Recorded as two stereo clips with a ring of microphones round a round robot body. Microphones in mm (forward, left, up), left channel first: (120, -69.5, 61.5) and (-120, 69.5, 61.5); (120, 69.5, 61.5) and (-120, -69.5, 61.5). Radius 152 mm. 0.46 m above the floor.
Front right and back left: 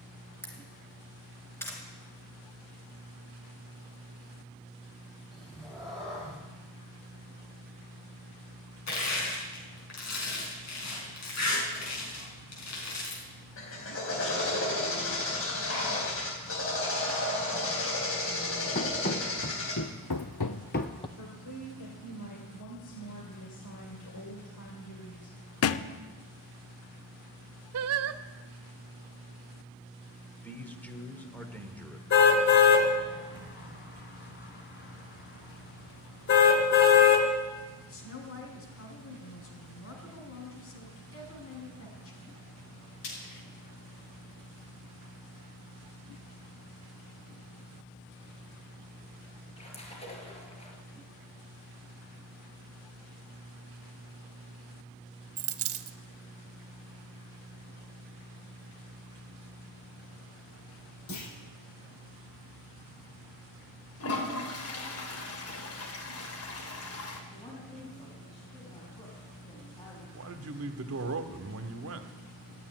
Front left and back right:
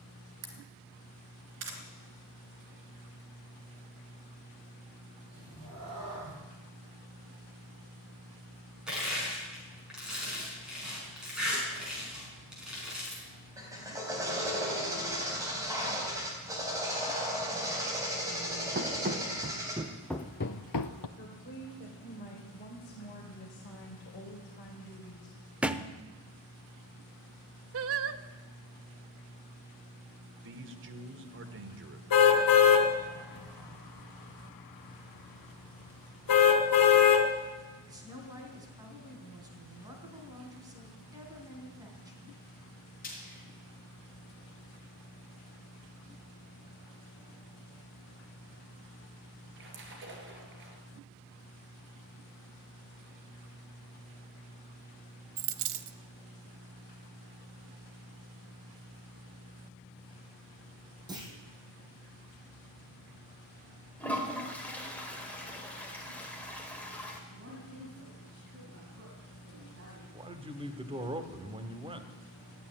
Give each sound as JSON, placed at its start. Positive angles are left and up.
{"t": 0.4, "sound": "a camera shutter", "azimuth_deg": -110, "distance_m": 3.0}
{"t": 5.3, "sound": "a cat meowing", "azimuth_deg": -120, "distance_m": 7.0}
{"t": 8.9, "sound": "crushing", "azimuth_deg": -60, "distance_m": 5.5}
{"t": 13.6, "sound": "a drill", "azimuth_deg": -70, "distance_m": 4.0}
{"t": 18.8, "sound": "running footsteps", "azimuth_deg": -90, "distance_m": 2.0}
{"t": 21.2, "sound": "a woman speaking", "azimuth_deg": -15, "distance_m": 2.5}
{"t": 25.6, "sound": "a thud", "azimuth_deg": -65, "distance_m": 0.6}
{"t": 27.7, "sound": "singing", "azimuth_deg": 175, "distance_m": 0.7}
{"t": 30.4, "sound": "a man speaking", "azimuth_deg": -115, "distance_m": 1.5}
{"t": 32.1, "sound": "a car horn", "azimuth_deg": 20, "distance_m": 2.5}
{"t": 37.9, "sound": "a woman speaking", "azimuth_deg": -70, "distance_m": 4.0}
{"t": 43.0, "sound": "frying", "azimuth_deg": -30, "distance_m": 5.0}
{"t": 49.6, "sound": "a splash", "azimuth_deg": -100, "distance_m": 3.0}
{"t": 55.4, "sound": "a dropped coin", "azimuth_deg": -165, "distance_m": 0.8}
{"t": 61.1, "sound": "a clunk", "azimuth_deg": -75, "distance_m": 3.5}
{"t": 64.0, "sound": "a toilet flushing", "azimuth_deg": -55, "distance_m": 2.5}
{"t": 67.3, "sound": "a woman speaking", "azimuth_deg": -105, "distance_m": 4.0}
{"t": 70.1, "sound": "a man speaking", "azimuth_deg": 145, "distance_m": 1.3}